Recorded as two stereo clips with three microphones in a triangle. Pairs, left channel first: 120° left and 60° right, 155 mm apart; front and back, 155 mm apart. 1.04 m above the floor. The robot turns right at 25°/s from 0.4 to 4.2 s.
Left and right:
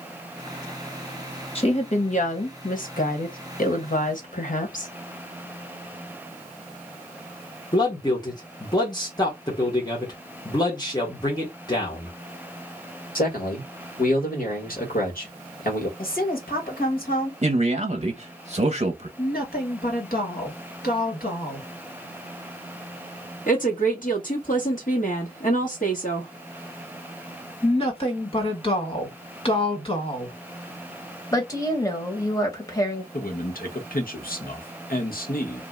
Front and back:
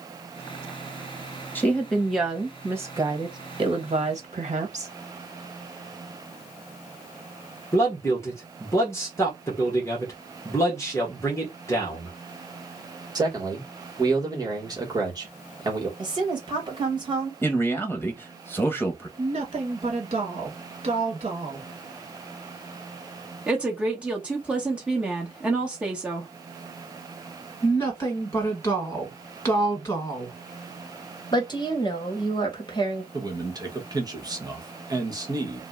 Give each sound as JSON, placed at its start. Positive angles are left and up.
{"t": 1.6, "sound": "a woman speaking", "azimuth_deg": 75, "distance_m": 1.2}
{"t": 7.7, "sound": "a man speaking", "azimuth_deg": 65, "distance_m": 1.1}
{"t": 13.2, "sound": "a man speaking", "azimuth_deg": 115, "distance_m": 1.4}
{"t": 16.0, "sound": "a woman speaking", "azimuth_deg": 120, "distance_m": 1.7}
{"t": 17.4, "sound": "a man speaking", "azimuth_deg": -70, "distance_m": 0.7}
{"t": 19.2, "sound": "a woman speaking", "azimuth_deg": 130, "distance_m": 1.7}
{"t": 23.5, "sound": "a woman speaking", "azimuth_deg": 95, "distance_m": 1.2}
{"t": 27.6, "sound": "a woman speaking", "azimuth_deg": 70, "distance_m": 1.7}
{"t": 31.3, "sound": "a woman speaking", "azimuth_deg": 55, "distance_m": 1.2}
{"t": 33.1, "sound": "a man speaking", "azimuth_deg": 115, "distance_m": 1.1}